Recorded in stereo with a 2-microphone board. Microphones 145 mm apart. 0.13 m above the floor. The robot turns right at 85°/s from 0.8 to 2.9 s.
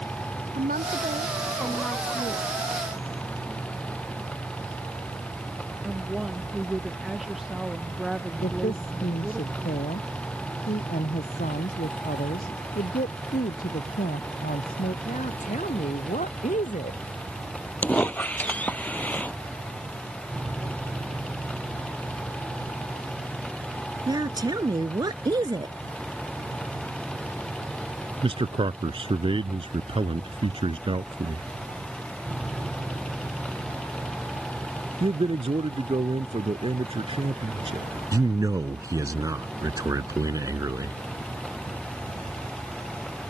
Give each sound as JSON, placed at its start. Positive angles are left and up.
{"t": 0.6, "sound": "a woman speaking", "azimuth_deg": -80}
{"t": 5.8, "sound": "a woman speaking", "side_deg": -5}
{"t": 8.4, "sound": "a woman speaking", "side_deg": 75}
{"t": 15.1, "sound": "a woman speaking", "side_deg": 60}
{"t": 17.8, "sound": "a squeak", "side_deg": 10}
{"t": 24.1, "sound": "a woman speaking", "side_deg": -25}
{"t": 28.2, "sound": "a man speaking", "side_deg": -40}
{"t": 35.0, "sound": "a man speaking", "side_deg": -40}
{"t": 38.1, "sound": "a man speaking", "side_deg": -25}